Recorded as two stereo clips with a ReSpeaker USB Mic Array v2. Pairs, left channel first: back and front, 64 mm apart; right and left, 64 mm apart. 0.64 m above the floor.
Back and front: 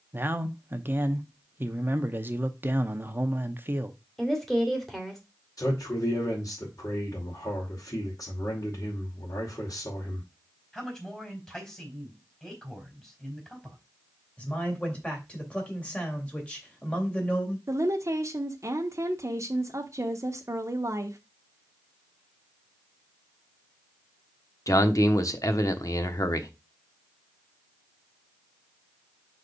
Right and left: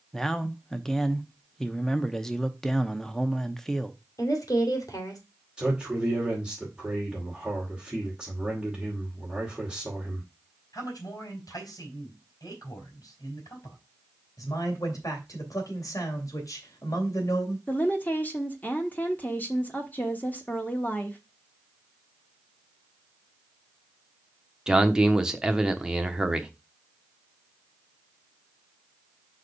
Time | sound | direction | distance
0.1 | a man speaking | 10° right | 0.8 m
4.2 | a woman speaking | 95° right | 2.5 m
5.6 | a man speaking | 175° left | 2 m
10.7 | a man speaking | 100° right | 3.5 m
14.4 | a man speaking | 110° right | 2.5 m
17.7 | a woman speaking | 30° right | 1.1 m
24.7 | a man speaking | 170° left | 1.0 m